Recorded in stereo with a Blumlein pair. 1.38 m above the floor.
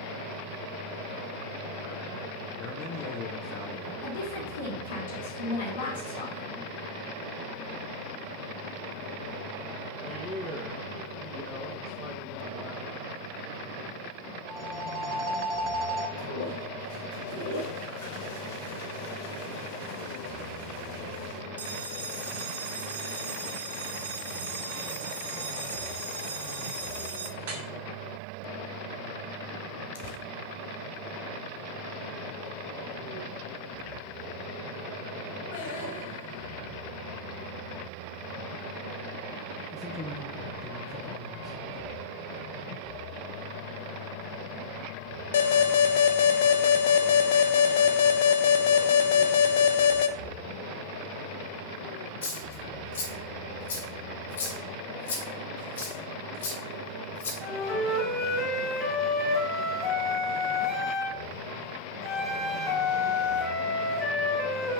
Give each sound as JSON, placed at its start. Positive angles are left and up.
{"t": 2.6, "sound": "a man speaking", "azimuth_deg": 35, "distance_m": 1.7}
{"t": 4.0, "sound": "a woman speaking", "azimuth_deg": 60, "distance_m": 4.0}
{"t": 10.0, "sound": "a man speaking", "azimuth_deg": 0, "distance_m": 1.9}
{"t": 14.5, "sound": "a phone ringing", "azimuth_deg": -25, "distance_m": 1.3}
{"t": 16.2, "sound": "a toilet flushing", "azimuth_deg": 55, "distance_m": 3.0}
{"t": 21.6, "sound": "a bell", "azimuth_deg": -65, "distance_m": 0.8}
{"t": 27.4, "sound": "dripping", "azimuth_deg": -50, "distance_m": 2.0}
{"t": 29.9, "sound": "tearing paper", "azimuth_deg": 60, "distance_m": 1.2}
{"t": 35.5, "sound": "singing", "azimuth_deg": 60, "distance_m": 4.0}
{"t": 39.7, "sound": "a man speaking", "azimuth_deg": 5, "distance_m": 1.7}
{"t": 45.3, "sound": "an alarm", "azimuth_deg": 60, "distance_m": 0.6}
{"t": 50.2, "sound": "a splash", "azimuth_deg": 70, "distance_m": 3.0}
{"t": 52.2, "sound": "a dropped coin", "azimuth_deg": 60, "distance_m": 3.0}
{"t": 57.4, "sound": "a flute", "azimuth_deg": 25, "distance_m": 2.5}